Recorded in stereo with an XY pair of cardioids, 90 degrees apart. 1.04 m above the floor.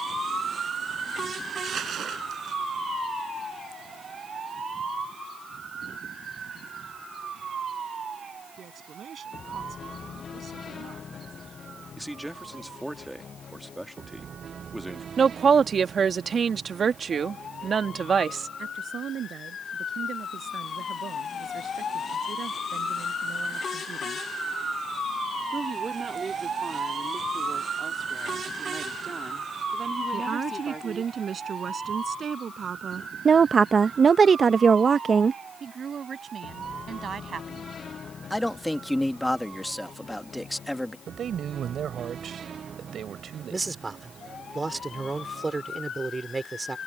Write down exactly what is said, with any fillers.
The explanation consequently was simple enough. You see, Jefferson's forte, or specialty, was in... No quality of hers attained to virtue, none to vice. After Solomon died, the kingdom of his son Rehoboam was restricted to Judah, Benjamin, Moab, and Edom. Though he would not leave the farm and look for work elsewhere, as he might have done, then he would they never are see to be put into Mister Weston's stable, Papa. No, Papa. Nobody thought of your walking. He grew a rich man and died happy. I don't think you need bother yourself about Dick's ever be... But they knew in their hearts that they were too late. Missus Boffin, lost in her own fluttered inability to make this up.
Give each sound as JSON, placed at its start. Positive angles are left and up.
{"t": 1.6, "sound": "crumpling", "azimuth_deg": -60}
{"t": 8.6, "sound": "a woman speaking", "azimuth_deg": -60}
{"t": 12.0, "sound": "a man speaking", "azimuth_deg": -5}
{"t": 15.2, "sound": "a woman speaking", "azimuth_deg": -50}
{"t": 18.6, "sound": "a woman speaking", "azimuth_deg": -65}
{"t": 25.5, "sound": "a woman speaking", "azimuth_deg": -40}
{"t": 30.1, "sound": "a woman speaking", "azimuth_deg": -50}
{"t": 33.2, "sound": "a woman speaking", "azimuth_deg": -45}
{"t": 35.6, "sound": "a woman speaking", "azimuth_deg": -50}
{"t": 38.3, "sound": "a man speaking", "azimuth_deg": 10}
{"t": 41.1, "sound": "a man speaking", "azimuth_deg": -65}
{"t": 43.5, "sound": "a man speaking", "azimuth_deg": -25}